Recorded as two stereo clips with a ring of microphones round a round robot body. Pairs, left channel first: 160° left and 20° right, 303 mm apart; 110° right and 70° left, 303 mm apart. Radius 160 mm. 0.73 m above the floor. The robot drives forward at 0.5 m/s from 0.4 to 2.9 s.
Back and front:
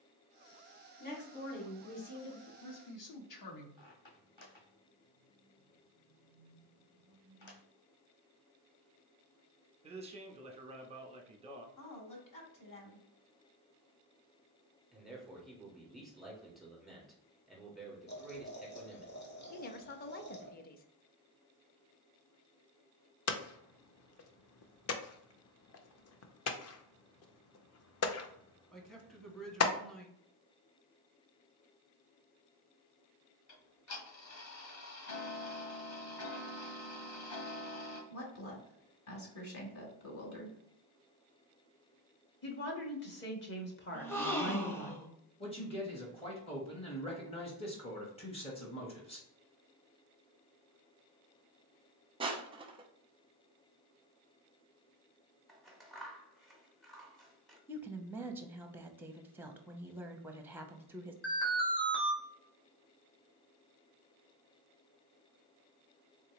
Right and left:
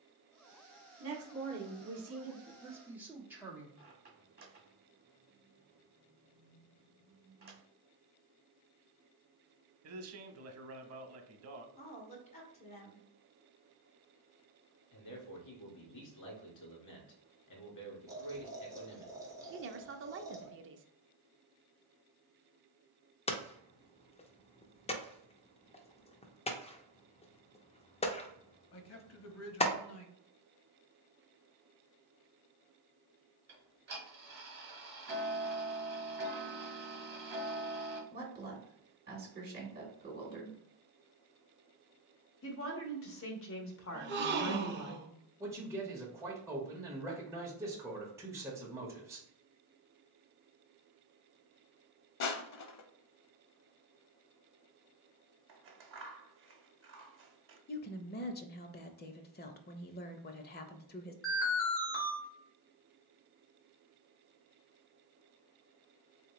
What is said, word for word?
Next morning, we seemed to. It must be so charming. It is a shame to let her run about like a dog. All looked up to them. And therefore he will be least likely to lament, and will bear with the greatest equanimity. You never saw the like of the beauties. I kept to the bridge all night. What blood? Asked Grushenka, bewildered. He'd wandered into Saint James Park and minded on. What you get is a quite open and recognized discord of two sets of motives. You can imagine how bad David felt when he learned what had happened through his...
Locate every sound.
1.0 s a woman speaking: 100° left, 2.0 m; by 2.4 s 120° left, 2 m
2.5 s a man speaking: 145° left, 1.1 m; by 3.7 s 150° left, 1.2 m
3.8 s a squeak: 130° left, 1.9 m
9.8 s a man speaking: 45° left, 0.8 m
11.8 s a woman speaking: straight behind, 1.9 m
14.9 s a man speaking: 110° right, 1.5 m
18.1 s boiling: 140° left, 1.1 m
19.5 s a woman speaking: 105° left, 0.6 m
23.3 s hammering: straight behind, 0.6 m
28.7 s a man speaking: 115° right, 0.9 m
33.5 s ticking: 125° left, 1.9 m
38.1 s a woman speaking: 125° left, 1.9 m
42.4 s a woman speaking: 150° right, 1.1 m
43.9 s a gasp: 80° left, 0.8 m
45.4 s a man speaking: 130° left, 1.0 m
52.2 s crushing: 95° right, 0.5 m
55.5 s scissors: 70° left, 1.1 m
57.7 s a woman speaking: 100° right, 0.5 m
61.2 s an alarm: 155° right, 1.4 m